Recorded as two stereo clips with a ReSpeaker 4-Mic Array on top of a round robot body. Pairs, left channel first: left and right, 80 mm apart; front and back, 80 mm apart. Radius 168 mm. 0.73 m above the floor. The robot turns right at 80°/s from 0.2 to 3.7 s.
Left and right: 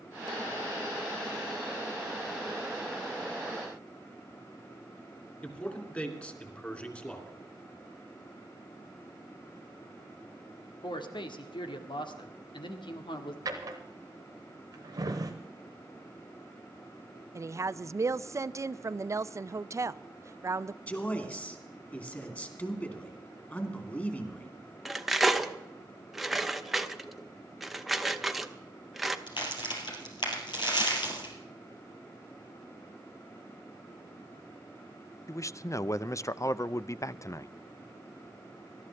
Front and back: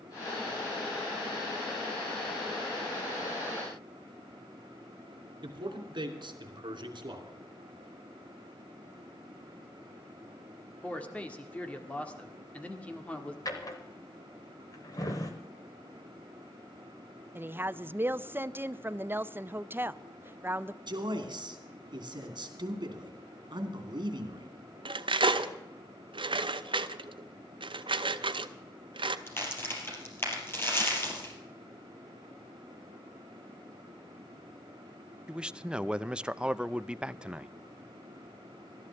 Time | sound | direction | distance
5.4 | a man speaking | 160° left | 2.5 m
10.8 | a man speaking | 75° left | 1.8 m
13.4 | a drawer | 45° right | 0.6 m
17.4 | a woman speaking | 125° right | 0.6 m
20.9 | a man speaking | 160° left | 3 m
24.9 | cutlery clinking | straight behind | 0.8 m
29.3 | a crack | 60° left | 3.5 m
35.3 | a man speaking | 105° left | 0.6 m